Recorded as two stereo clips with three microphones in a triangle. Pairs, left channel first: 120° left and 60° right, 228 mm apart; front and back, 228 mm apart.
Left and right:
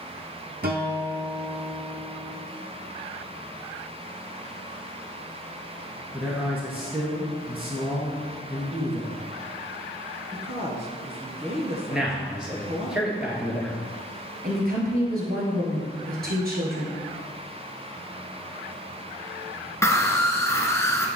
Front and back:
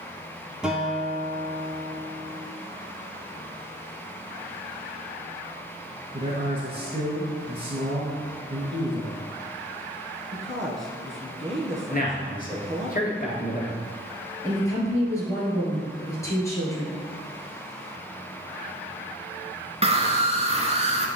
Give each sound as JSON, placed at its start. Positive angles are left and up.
{"t": 0.6, "sound": "a guitar", "azimuth_deg": -95, "distance_m": 0.8}
{"t": 6.1, "sound": "a man speaking", "azimuth_deg": -140, "distance_m": 1.4}
{"t": 10.3, "sound": "a woman speaking", "azimuth_deg": -90, "distance_m": 1.4}
{"t": 11.9, "sound": "a man speaking", "azimuth_deg": 25, "distance_m": 1.7}
{"t": 14.4, "sound": "a woman speaking", "azimuth_deg": -70, "distance_m": 1.5}
{"t": 19.8, "sound": "a scream", "azimuth_deg": -175, "distance_m": 1.2}